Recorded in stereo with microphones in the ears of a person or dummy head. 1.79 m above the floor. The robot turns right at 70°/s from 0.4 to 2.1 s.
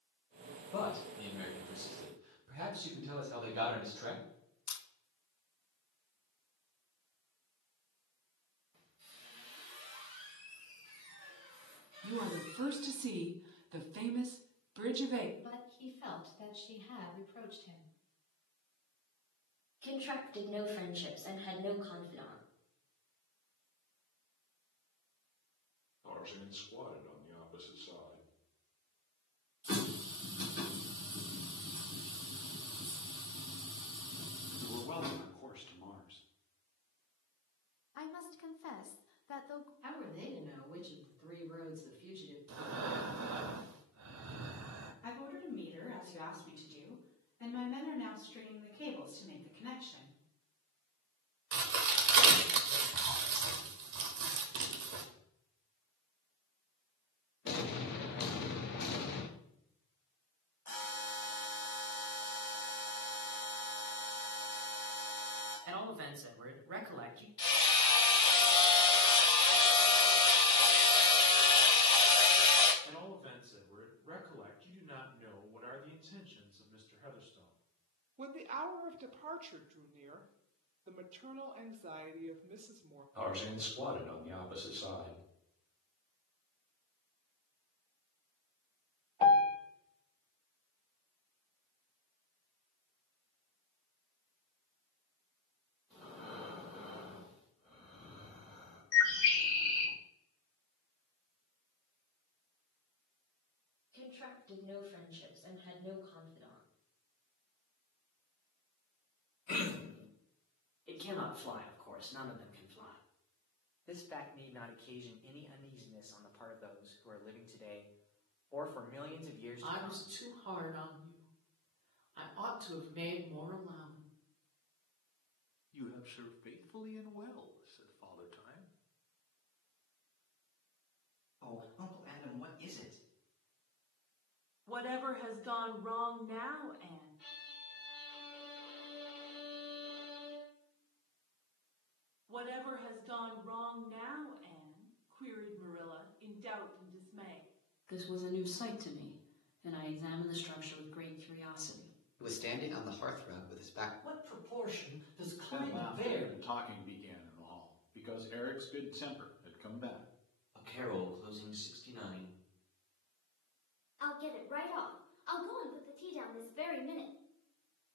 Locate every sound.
0.7 s a man speaking: 125° left, 0.9 m; by 4.2 s 140° right, 0.9 m
4.7 s a camera shutter: 80° left, 0.5 m
8.7 s a squeak: 25° right (ahead or behind), 1.5 m
12.0 s a woman speaking: 60° right (ahead or behind), 0.7 m
15.4 s a woman speaking: 35° left (ahead or behind), 1.8 m
19.8 s a woman speaking: 5° right (ahead or behind), 0.9 m
26.0 s a man speaking: 35° left (ahead or behind), 1.3 m
29.6 s a running tap: 20° right (ahead or behind), 2 m
34.6 s a man speaking: 30° left (ahead or behind), 1.0 m
38.0 s a woman speaking: 75° left (ahead or behind), 0.6 m
39.8 s a woman speaking: 5° right (ahead or behind), 1.7 m
42.5 s breathing: 80° right, 0.5 m
45.0 s a woman speaking: 20° left (ahead or behind), 2.5 m
51.5 s a crack: 55° right (ahead or behind), 0.6 m
57.5 s an explosion: 50° left (ahead or behind), 0.8 m
60.6 s a buzzer: 15° left (ahead or behind), 1.9 m
65.7 s a man speaking: 60° right (ahead or behind), 0.6 m
67.4 s hammering: 20° left (ahead or behind), 0.8 m
72.8 s a man speaking: 25° right (ahead or behind), 1.8 m
78.2 s a woman speaking: 40° right (ahead or behind), 0.5 m
83.2 s a man speaking: 5° right (ahead or behind), 1.9 m
89.2 s a piano: 25° left (ahead or behind), 0.6 m
95.9 s breathing: centre (ahead or behind), 1.4 m
98.9 s a bird: 75° left (ahead or behind), 0.9 m
103.9 s a woman speaking: 15° right (ahead or behind), 1.6 m
109.5 s throat clearing: 35° left (ahead or behind), 1.7 m
110.9 s a man speaking: 5° left (ahead or behind), 1.8 m
113.9 s a man speaking: 10° left (ahead or behind), 0.6 m
119.6 s a woman speaking: 30° right (ahead or behind), 0.7 m
125.7 s a man speaking: 60° left (ahead or behind), 0.7 m
131.4 s a man speaking: 30° left (ahead or behind), 1.8 m
134.7 s a woman speaking: 5° right (ahead or behind), 0.8 m
137.2 s a violin: centre (ahead or behind), 1.4 m
142.3 s a woman speaking: 30° right (ahead or behind), 0.5 m
147.9 s a woman speaking: 45° left (ahead or behind), 0.9 m
152.2 s a man speaking: 60° left (ahead or behind), 1.0 m
154.0 s a man speaking: 15° left (ahead or behind), 2.5 m
155.5 s a man speaking: 20° left (ahead or behind), 0.9 m
160.6 s a man speaking: centre (ahead or behind), 2.5 m
164.0 s a woman speaking: 35° left (ahead or behind), 1.2 m